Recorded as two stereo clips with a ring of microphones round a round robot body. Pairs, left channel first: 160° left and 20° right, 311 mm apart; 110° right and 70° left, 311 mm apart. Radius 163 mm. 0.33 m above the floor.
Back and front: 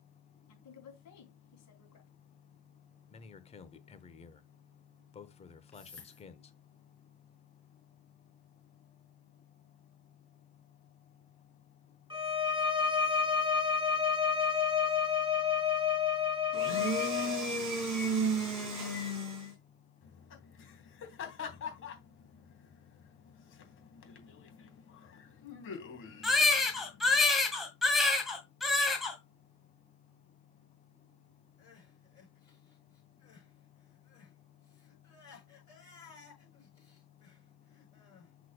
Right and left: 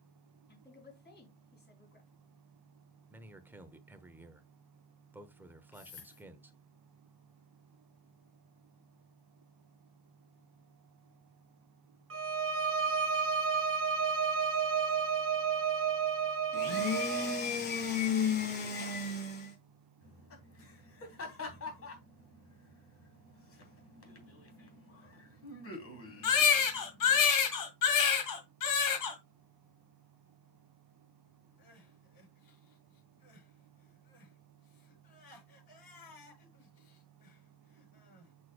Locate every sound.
0.5 s a woman speaking: 170° right, 4 m
3.1 s a man speaking: 140° left, 0.9 m
5.7 s a whoosh: 115° right, 4 m
12.1 s a violin: 50° left, 1.4 m
16.5 s a blender: 55° right, 3 m
20.0 s laughter: 155° right, 3 m
26.2 s a baby crying: 110° right, 2 m
31.6 s crying: 125° right, 6 m